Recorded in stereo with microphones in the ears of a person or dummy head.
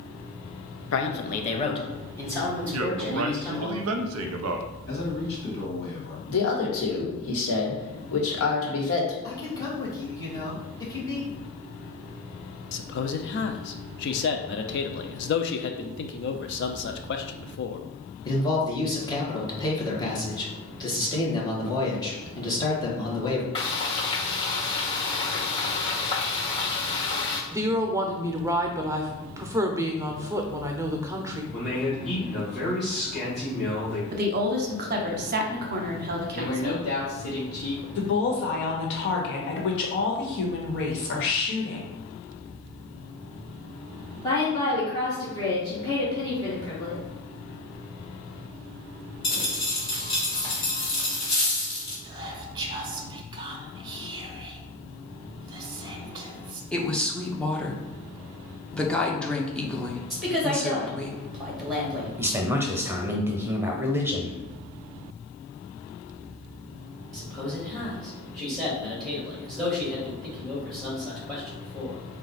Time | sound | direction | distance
0.9 | a man speaking | 70° left (ahead or behind) | 0.7 m
2.7 | a man speaking | 75° right (ahead or behind) | 0.5 m
4.8 | a man speaking | 55° left (ahead or behind) | 1.6 m
6.3 | a man speaking | 80° left | 1.2 m
9.2 | a man speaking | 20° left (ahead or behind) | 1.4 m
12.7 | a man speaking | 60° left (ahead or behind) | 0.6 m
18.2 | a man speaking | 20° left (ahead or behind) | 1.2 m
23.6 | frying | 25° left (ahead or behind) | 1.0 m
27.5 | a woman speaking | 15° right (ahead or behind) | 0.6 m
31.5 | a man speaking | centre (ahead or behind) | 2 m
34.1 | a woman speaking | 50° right (ahead or behind) | 0.7 m
36.4 | a man speaking | 75° left (ahead or behind) | 1.0 m
38.0 | a woman speaking | 65° left (ahead or behind) | 1.3 m
44.2 | a woman speaking | 20° left (ahead or behind) | 1.4 m
49.2 | a dropped coin | 30° left (ahead or behind) | 1.3 m
52.0 | whispering | 25° right (ahead or behind) | 0.7 m
56.7 | a woman speaking | 5° left (ahead or behind) | 0.7 m
60.1 | a woman speaking | centre (ahead or behind) | 1.6 m
62.2 | a man speaking | 10° right (ahead or behind) | 0.7 m
67.1 | a man speaking | centre (ahead or behind) | 2.0 m